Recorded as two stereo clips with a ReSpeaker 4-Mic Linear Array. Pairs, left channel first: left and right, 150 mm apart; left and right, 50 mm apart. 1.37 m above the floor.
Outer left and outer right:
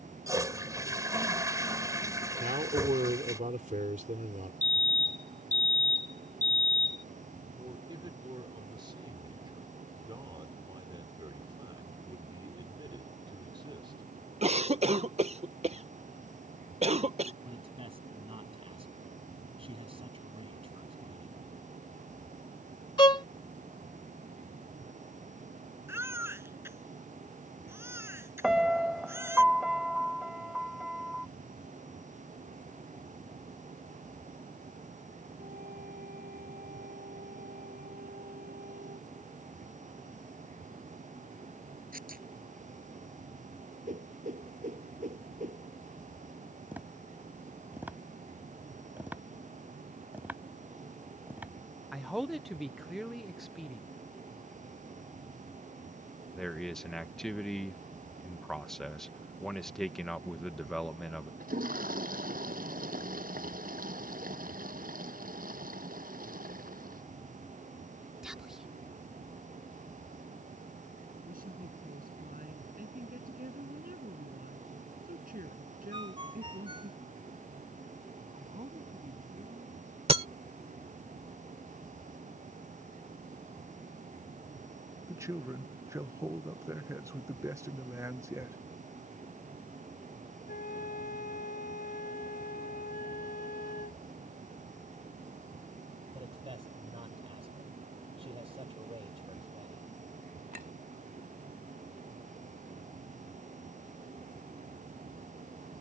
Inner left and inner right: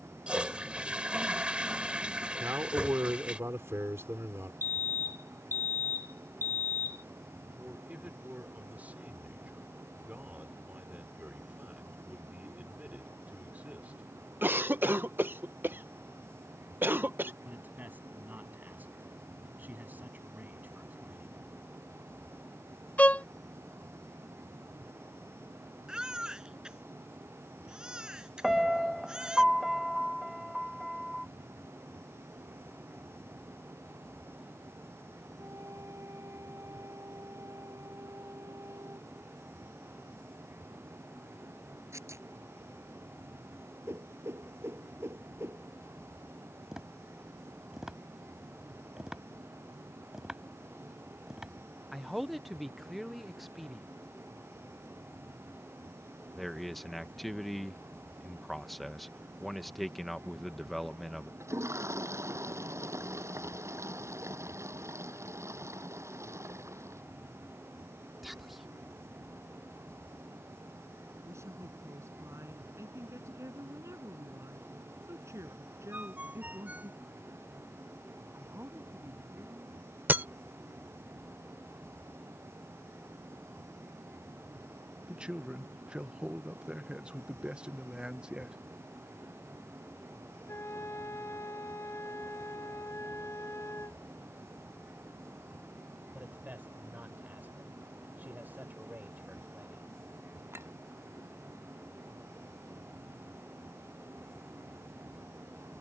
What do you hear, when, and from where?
0.3 s a toilet flushing: 20° right (ahead or behind)
2.4 s a man speaking: 55° right (ahead or behind)
4.6 s a fire alarm: 80° right
7.6 s a man speaking: 30° right (ahead or behind)
14.4 s a cough: 45° right (ahead or behind)
17.4 s a man speaking: 35° right (ahead or behind)
23.0 s a violin: 30° left (ahead or behind)
25.9 s a baby crying: 15° right (ahead or behind)
28.4 s a piano: 5° right (ahead or behind)
35.4 s a flute: 85° right
41.9 s tearing paper: 75° right (ahead or behind)
43.9 s a whoosh: 55° right (ahead or behind)
46.7 s tapping: 10° right (ahead or behind)
51.9 s a man speaking: centre (ahead or behind)
56.4 s a man speaking: 5° left (ahead or behind)
61.4 s a toilet flushing: 70° right (ahead or behind)
68.2 s whispering: 5° right (ahead or behind)
71.3 s a woman speaking: 70° right (ahead or behind)
75.9 s a ringtone: 35° right (ahead or behind)
78.3 s a man speaking: 50° right (ahead or behind)
80.1 s breaking glass: 40° right (ahead or behind)
85.1 s a man speaking: 20° right (ahead or behind)
90.5 s a flute: 70° left (ahead or behind)
96.1 s a man speaking: 40° right (ahead or behind)
100.5 s a clink: 65° right (ahead or behind)